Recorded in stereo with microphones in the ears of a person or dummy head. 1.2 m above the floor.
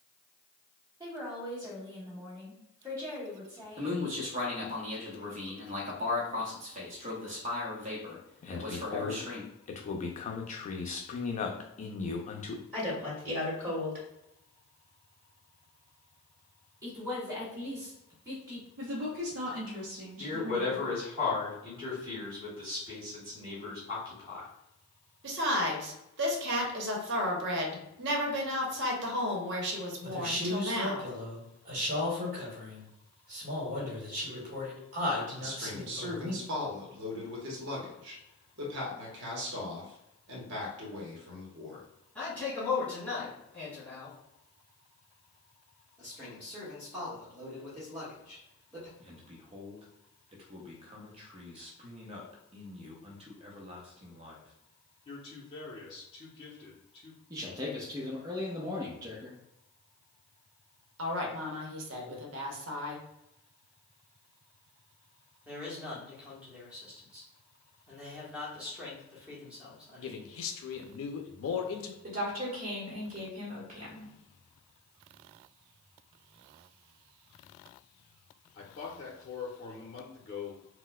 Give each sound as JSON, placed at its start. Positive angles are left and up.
{"t": 1.0, "sound": "a woman speaking", "side_deg": -25, "distance_m": 1.8}
{"t": 3.8, "sound": "a man speaking", "side_deg": -40, "distance_m": 1.0}
{"t": 8.4, "sound": "a man speaking", "side_deg": 35, "distance_m": 0.5}
{"t": 12.7, "sound": "a woman speaking", "side_deg": -10, "distance_m": 1.8}
{"t": 16.8, "sound": "a woman speaking", "side_deg": -20, "distance_m": 1.5}
{"t": 18.8, "sound": "a woman speaking", "side_deg": -70, "distance_m": 0.7}
{"t": 20.2, "sound": "a man speaking", "side_deg": -25, "distance_m": 1.9}
{"t": 25.2, "sound": "a woman speaking", "side_deg": -65, "distance_m": 1.0}
{"t": 30.0, "sound": "a man speaking", "side_deg": -50, "distance_m": 1.5}
{"t": 35.4, "sound": "a man speaking", "side_deg": -65, "distance_m": 0.9}
{"t": 42.1, "sound": "a man speaking", "side_deg": 5, "distance_m": 1.8}
{"t": 46.0, "sound": "a man speaking", "side_deg": -10, "distance_m": 1.4}
{"t": 49.0, "sound": "a man speaking", "side_deg": -35, "distance_m": 0.9}
{"t": 55.0, "sound": "a man speaking", "side_deg": 30, "distance_m": 0.9}
{"t": 57.3, "sound": "a man speaking", "side_deg": -20, "distance_m": 0.6}
{"t": 61.0, "sound": "a woman speaking", "side_deg": -75, "distance_m": 0.9}
{"t": 65.5, "sound": "a man speaking", "side_deg": -10, "distance_m": 1.1}
{"t": 70.0, "sound": "a man speaking", "side_deg": 70, "distance_m": 0.5}
{"t": 72.0, "sound": "a woman speaking", "side_deg": -45, "distance_m": 1.4}
{"t": 78.5, "sound": "a man speaking", "side_deg": 40, "distance_m": 0.7}